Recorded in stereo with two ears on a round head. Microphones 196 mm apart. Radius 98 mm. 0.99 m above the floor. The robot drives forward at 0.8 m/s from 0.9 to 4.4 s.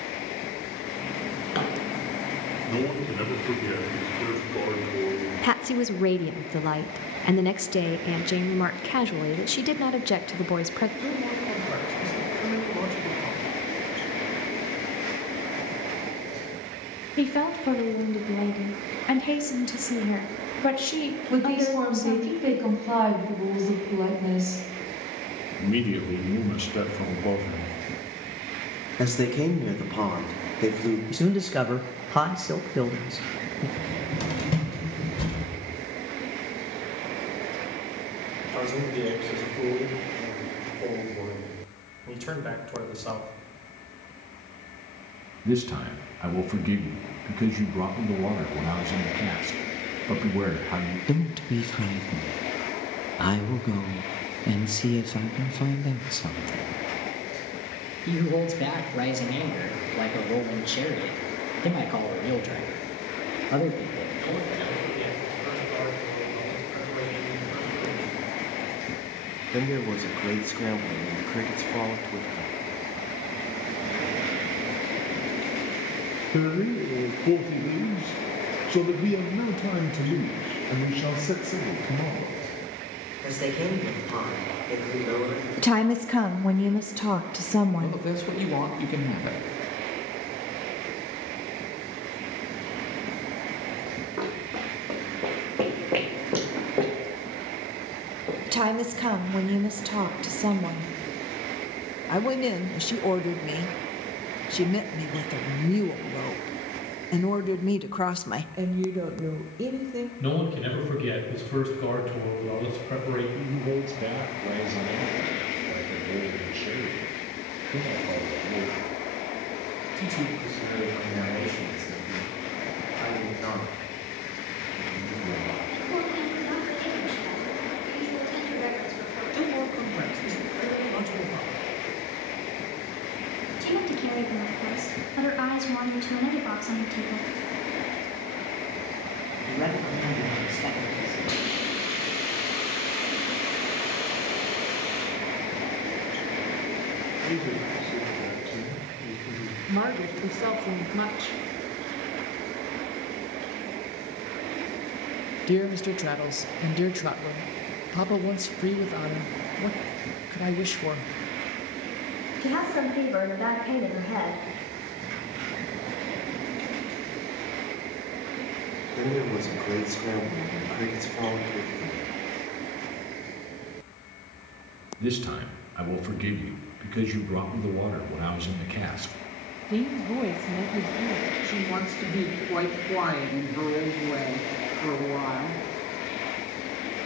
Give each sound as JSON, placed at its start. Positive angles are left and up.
{"t": 1.1, "sound": "a drawer", "side_deg": 60, "distance_m": 3.5}
{"t": 2.7, "sound": "a man speaking", "side_deg": 25, "distance_m": 2.0}
{"t": 5.4, "sound": "a woman speaking", "side_deg": 55, "distance_m": 0.5}
{"t": 11.0, "sound": "a man speaking", "side_deg": 5, "distance_m": 2.0}
{"t": 17.2, "sound": "a woman speaking", "side_deg": 40, "distance_m": 1.2}
{"t": 21.3, "sound": "a woman speaking", "side_deg": -15, "distance_m": 4.5}
{"t": 25.6, "sound": "a man speaking", "side_deg": 30, "distance_m": 1.2}
{"t": 29.0, "sound": "a man speaking", "side_deg": 15, "distance_m": 0.9}
{"t": 31.1, "sound": "a man speaking", "side_deg": 0, "distance_m": 0.6}
{"t": 33.8, "sound": "a cupboard door", "side_deg": 25, "distance_m": 2.5}
{"t": 38.5, "sound": "a man speaking", "side_deg": -5, "distance_m": 4.0}
{"t": 45.5, "sound": "a man speaking", "side_deg": -15, "distance_m": 1.2}
{"t": 51.1, "sound": "a man speaking", "side_deg": 20, "distance_m": 0.6}
{"t": 58.1, "sound": "a man speaking", "side_deg": 55, "distance_m": 1.2}
{"t": 64.2, "sound": "a man speaking", "side_deg": 80, "distance_m": 5.0}
{"t": 69.5, "sound": "a man speaking", "side_deg": 10, "distance_m": 0.8}
{"t": 76.3, "sound": "a man speaking", "side_deg": 35, "distance_m": 1.0}
{"t": 83.2, "sound": "a man speaking", "side_deg": -10, "distance_m": 4.5}
{"t": 85.6, "sound": "a woman speaking", "side_deg": 10, "distance_m": 0.5}
{"t": 87.8, "sound": "a woman speaking", "side_deg": 40, "distance_m": 1.1}
{"t": 93.9, "sound": "running footsteps", "side_deg": -25, "distance_m": 2.5}
{"t": 98.5, "sound": "a woman speaking", "side_deg": -25, "distance_m": 0.8}
{"t": 102.1, "sound": "a woman speaking", "side_deg": 25, "distance_m": 0.5}
{"t": 108.5, "sound": "a woman speaking", "side_deg": -15, "distance_m": 0.8}
{"t": 110.2, "sound": "a man speaking", "side_deg": 35, "distance_m": 5.5}
{"t": 113.3, "sound": "a man speaking", "side_deg": -35, "distance_m": 0.9}
{"t": 120.0, "sound": "a man speaking", "side_deg": 15, "distance_m": 5.0}
{"t": 125.7, "sound": "a woman speaking", "side_deg": 70, "distance_m": 5.5}
{"t": 129.3, "sound": "a man speaking", "side_deg": 60, "distance_m": 2.0}
{"t": 133.6, "sound": "a woman speaking", "side_deg": 70, "distance_m": 1.5}
{"t": 139.5, "sound": "a man speaking", "side_deg": 15, "distance_m": 3.0}
{"t": 141.3, "sound": "a hiss", "side_deg": 45, "distance_m": 4.0}
{"t": 147.2, "sound": "a man speaking", "side_deg": 55, "distance_m": 2.5}
{"t": 149.7, "sound": "a woman speaking", "side_deg": -55, "distance_m": 0.8}
{"t": 155.5, "sound": "a man speaking", "side_deg": 55, "distance_m": 0.7}
{"t": 162.4, "sound": "a woman speaking", "side_deg": 70, "distance_m": 1.6}
{"t": 169.0, "sound": "a man speaking", "side_deg": 15, "distance_m": 2.5}
{"t": 175.0, "sound": "a man speaking", "side_deg": -55, "distance_m": 1.7}
{"t": 179.7, "sound": "a woman speaking", "side_deg": 0, "distance_m": 0.7}
{"t": 181.4, "sound": "a woman speaking", "side_deg": 15, "distance_m": 1.7}